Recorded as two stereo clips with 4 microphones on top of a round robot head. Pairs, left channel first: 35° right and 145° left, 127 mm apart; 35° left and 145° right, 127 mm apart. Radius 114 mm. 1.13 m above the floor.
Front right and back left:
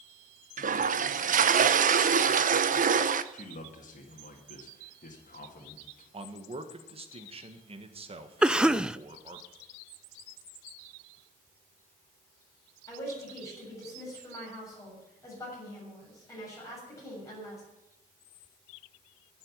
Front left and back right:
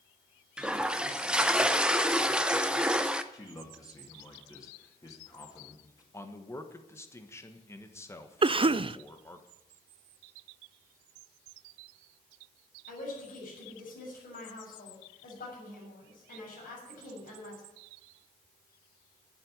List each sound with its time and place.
0.6 s a toilet flushing: 135° left, 0.7 m
3.3 s a man speaking: 25° right, 2.5 m
6.1 s a man speaking: 105° left, 1.6 m
8.4 s a cough: 135° right, 0.5 m
12.9 s a woman speaking: 30° left, 7 m